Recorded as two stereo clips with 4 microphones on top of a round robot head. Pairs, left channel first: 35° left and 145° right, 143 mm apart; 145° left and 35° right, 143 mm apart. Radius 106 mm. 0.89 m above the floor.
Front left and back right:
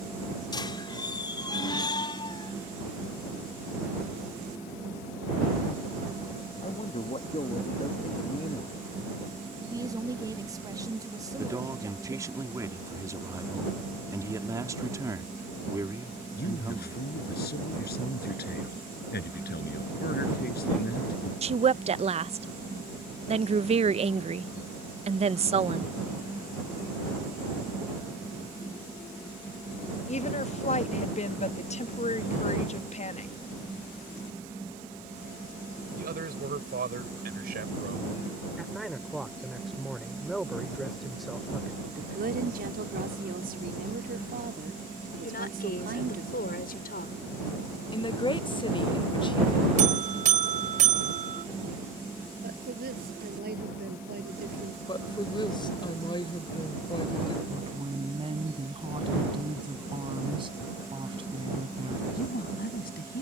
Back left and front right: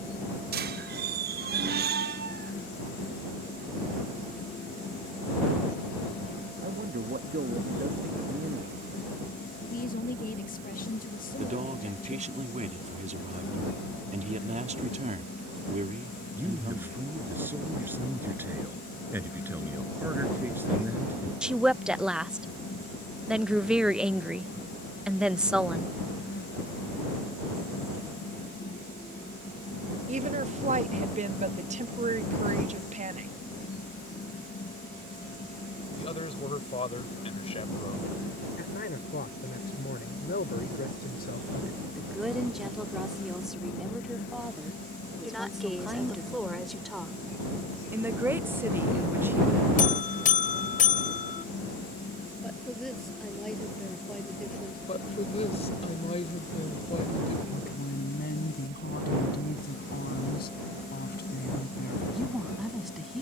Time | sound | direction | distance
0.5 | a squeak | 30° right | ?
6.6 | a man speaking | 15° right | ?
9.6 | a woman speaking | 150° left | ?
11.4 | a man speaking | 75° right | ?
16.4 | a man speaking | 40° left | ?
21.4 | a woman speaking | 120° right | ?
30.1 | a woman speaking | straight ahead | ?
36.0 | a man speaking | 165° right | ?
38.6 | a man speaking | 125° left | ?
41.8 | a woman speaking | 120° right | ?
45.2 | a woman speaking | 55° left | ?
47.9 | a woman speaking | 25° left | ?
49.8 | a buzzer | straight behind | ?
52.4 | a woman speaking | 125° right | ?
54.9 | a woman speaking | 95° left | ?
57.5 | a woman speaking | 160° left | ?
62.1 | a woman speaking | 55° left | ?